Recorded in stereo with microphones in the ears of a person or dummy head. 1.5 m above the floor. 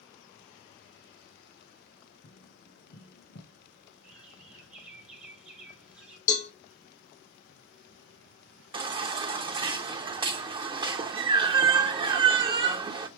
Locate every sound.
2.2 s tapping: 65° left (ahead or behind), 1.6 m
4.0 s a bird: 5° right (ahead or behind), 3.5 m
6.3 s a cowbell: 45° left (ahead or behind), 1.6 m
8.7 s a baby crying: 30° right (ahead or behind), 0.7 m